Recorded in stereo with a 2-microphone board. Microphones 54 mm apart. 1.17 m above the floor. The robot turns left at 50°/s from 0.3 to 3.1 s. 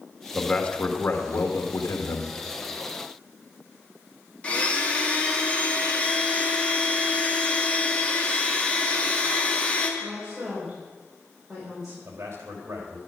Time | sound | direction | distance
0.3 | a man speaking | 175° left | 1.5 m
4.4 | a blender | 25° left (ahead or behind) | 1.6 m
10.0 | a woman speaking | 15° right (ahead or behind) | 4.5 m
12.0 | a man speaking | 55° right (ahead or behind) | 4.5 m